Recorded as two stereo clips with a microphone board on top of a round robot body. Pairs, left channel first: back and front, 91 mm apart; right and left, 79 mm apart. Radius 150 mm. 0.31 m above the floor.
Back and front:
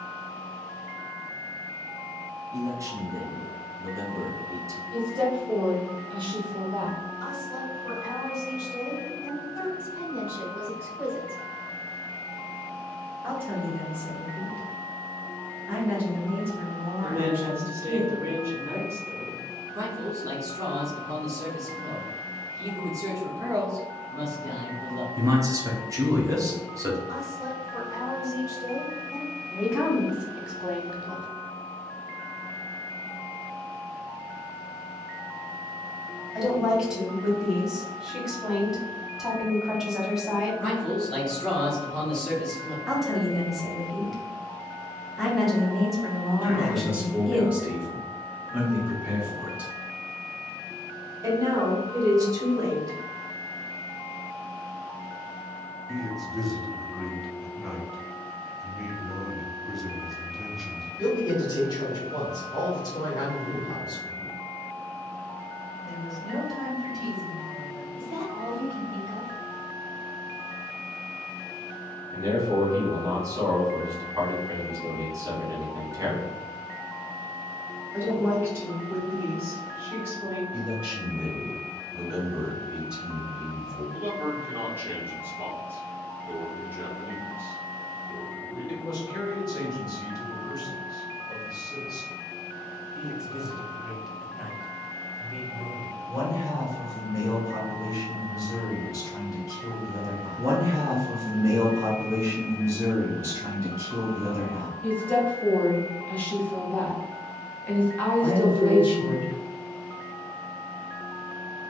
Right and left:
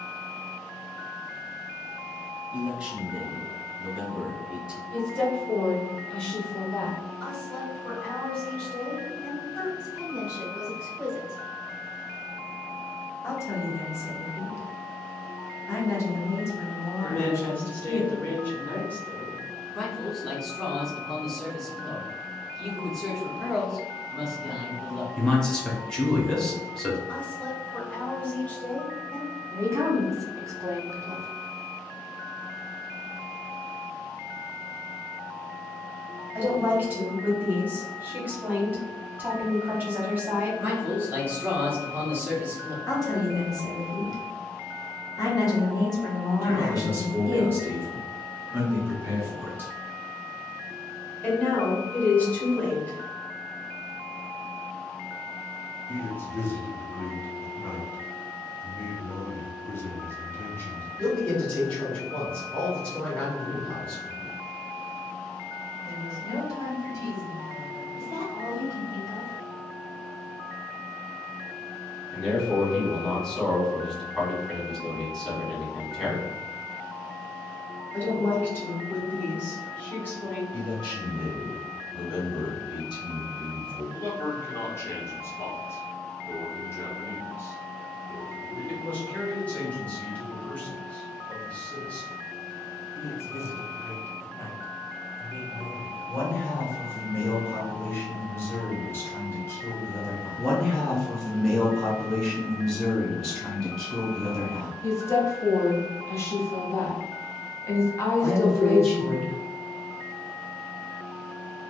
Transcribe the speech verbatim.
Election Day, November eighteenth. Step four. Has she forgot? I slept for hours each day, and Thurp's penmanship was exquisite. I'll tell you that he said eight. I met him in Waynesboro Law. Her man chanced to stay at the ranch of nights, though. Rifles, like straws upon the surface flow. He who would search for pearls must dive below. You might suspect Julius, said... I slept for hours each day, and... Here he comes, exclaimed Pluff. I don't like to, with these, she explained, tapping the crutches at her side. Rifles, like straws upon the surface flow. I'll tell you that he said with eight. I met him in Waynesboro Law. Do rather spoke out, Stephen. Only prepare for it. And now it is too late. He has visited the grate at night and made known Inquisitor's intentions. He'll begin to take charge at once of all that's going on in your house. There was no time for teasing, however. Is that all you can think of? And therefore he will not sorrow for his departed friends, though he had suffered anything terrible. I don't like to, with these, she explained. Election Day, November eighteen eighty-four. The leopard cannot change its spots, nor the Japanese, nor the Greek. It must carry its agency to the persons of the citizen. He has visited the grate at night and made known. One half of the male population of Missouri was trying to kill the other half. One half of the male population of Missouri was trying to kill the other half. He stepped forward as she fell back, and his eyes I still am afraid she would.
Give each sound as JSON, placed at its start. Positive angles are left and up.
{"t": 2.5, "sound": "a man speaking", "azimuth_deg": 25, "distance_m": 1.1}
{"t": 4.9, "sound": "a woman speaking", "azimuth_deg": -20, "distance_m": 1.8}
{"t": 7.2, "sound": "a woman speaking", "azimuth_deg": -160, "distance_m": 2.0}
{"t": 9.8, "sound": "a woman speaking", "azimuth_deg": 40, "distance_m": 0.9}
{"t": 13.2, "sound": "a woman speaking", "azimuth_deg": -60, "distance_m": 1.6}
{"t": 17.0, "sound": "a woman speaking", "azimuth_deg": -40, "distance_m": 1.5}
{"t": 19.8, "sound": "a man speaking", "azimuth_deg": -5, "distance_m": 1.7}
{"t": 25.2, "sound": "a man speaking", "azimuth_deg": -10, "distance_m": 1.1}
{"t": 27.1, "sound": "a woman speaking", "azimuth_deg": -150, "distance_m": 1.4}
{"t": 29.5, "sound": "a woman speaking", "azimuth_deg": 80, "distance_m": 1.0}
{"t": 36.4, "sound": "a woman speaking", "azimuth_deg": 75, "distance_m": 1.3}
{"t": 40.6, "sound": "a man speaking", "azimuth_deg": 110, "distance_m": 1.4}
{"t": 42.9, "sound": "a woman speaking", "azimuth_deg": -90, "distance_m": 1.4}
{"t": 46.4, "sound": "a man speaking", "azimuth_deg": 60, "distance_m": 1.5}
{"t": 51.2, "sound": "a woman speaking", "azimuth_deg": -25, "distance_m": 1.3}
{"t": 55.9, "sound": "a man speaking", "azimuth_deg": -90, "distance_m": 0.9}
{"t": 61.0, "sound": "a man speaking", "azimuth_deg": -160, "distance_m": 1.4}
{"t": 65.8, "sound": "a woman speaking", "azimuth_deg": -90, "distance_m": 1.9}
{"t": 68.0, "sound": "a woman speaking", "azimuth_deg": -50, "distance_m": 1.3}
{"t": 72.1, "sound": "a man speaking", "azimuth_deg": -10, "distance_m": 1.7}
{"t": 77.9, "sound": "a woman speaking", "azimuth_deg": -45, "distance_m": 1.7}
{"t": 80.5, "sound": "a man speaking", "azimuth_deg": -70, "distance_m": 2.0}
{"t": 83.9, "sound": "a man speaking", "azimuth_deg": -55, "distance_m": 1.3}
{"t": 88.7, "sound": "a man speaking", "azimuth_deg": -155, "distance_m": 1.6}
{"t": 93.0, "sound": "a man speaking", "azimuth_deg": -80, "distance_m": 0.9}
{"t": 96.1, "sound": "a man speaking", "azimuth_deg": -145, "distance_m": 1.5}
{"t": 100.4, "sound": "a man speaking", "azimuth_deg": -5, "distance_m": 1.1}
{"t": 104.8, "sound": "a woman speaking", "azimuth_deg": -120, "distance_m": 1.1}
{"t": 108.2, "sound": "a man speaking", "azimuth_deg": -175, "distance_m": 1.5}